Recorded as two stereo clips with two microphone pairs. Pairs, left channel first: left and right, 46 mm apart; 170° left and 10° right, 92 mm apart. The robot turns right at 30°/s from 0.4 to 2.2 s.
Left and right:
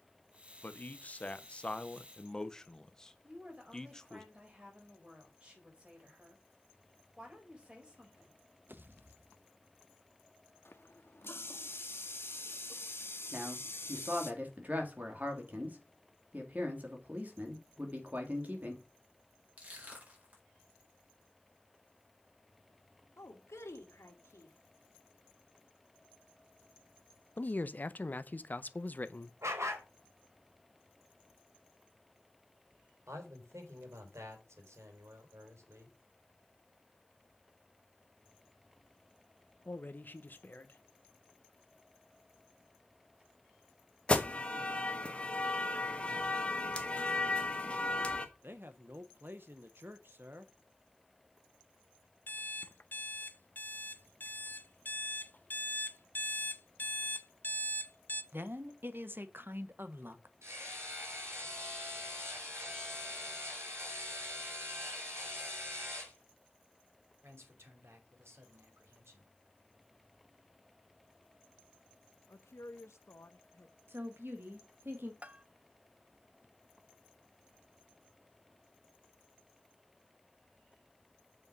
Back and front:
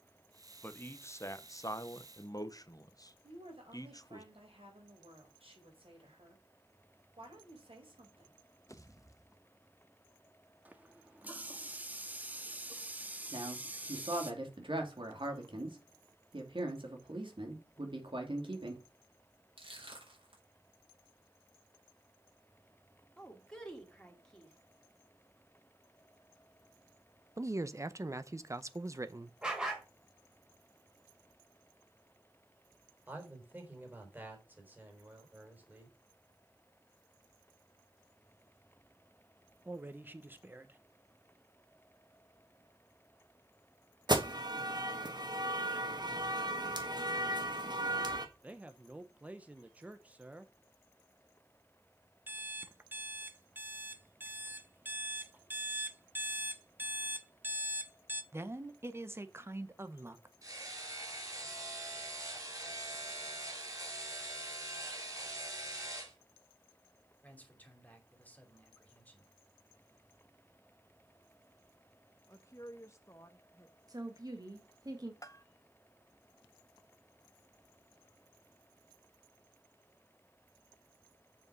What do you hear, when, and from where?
0.6 s a man speaking: 115° left, 0.8 m; by 4.2 s 165° left, 0.8 m
3.2 s a woman speaking: 20° right, 4.5 m
8.7 s a pop: 130° right, 0.7 m
10.7 s a running tap: 65° left, 1.0 m
13.3 s a man speaking: 35° right, 2.5 m
19.6 s crushing: 30° right, 4.5 m
23.2 s a woman speaking: 90° left, 2 m
27.4 s a man speaking: 45° left, 0.6 m
29.4 s a dog barking: 90° right, 2.5 m
33.1 s a man speaking: 80° right, 3.5 m
39.6 s a man speaking: 55° left, 1.0 m
44.1 s an alarm: 30° left, 1.5 m
48.4 s a man speaking: 80° right, 0.7 m
52.3 s an alarm clock: 55° left, 0.7 m
58.3 s a woman speaking: 65° right, 0.9 m
60.4 s hammering: 60° right, 5.5 m
67.2 s a man speaking: 115° right, 2.5 m
72.3 s a woman speaking: 110° left, 0.8 m
73.9 s a woman speaking: 55° right, 1.5 m
75.2 s a bell: 145° right, 0.6 m